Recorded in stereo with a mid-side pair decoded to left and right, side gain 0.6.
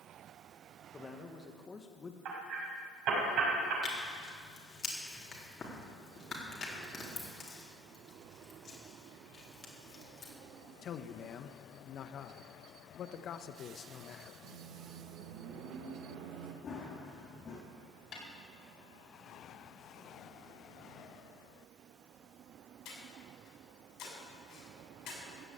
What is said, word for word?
Havana was, of course, with... Tell you, ma'am, not I. What the gossip is, no matter.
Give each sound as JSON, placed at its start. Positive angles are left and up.
{"t": 0.9, "sound": "a man speaking", "azimuth_deg": 20, "distance_m": 1.6}
{"t": 2.2, "sound": "hammering", "azimuth_deg": -60, "distance_m": 5.5}
{"t": 3.8, "sound": "tearing paper", "azimuth_deg": 30, "distance_m": 4.0}
{"t": 10.8, "sound": "a man speaking", "azimuth_deg": 50, "distance_m": 1.0}
{"t": 14.4, "sound": "a microwave", "azimuth_deg": -70, "distance_m": 1.9}
{"t": 16.6, "sound": "running footsteps", "azimuth_deg": 40, "distance_m": 5.0}
{"t": 18.1, "sound": "a snare drum", "azimuth_deg": 40, "distance_m": 4.5}
{"t": 22.9, "sound": "breathing", "azimuth_deg": 60, "distance_m": 6.5}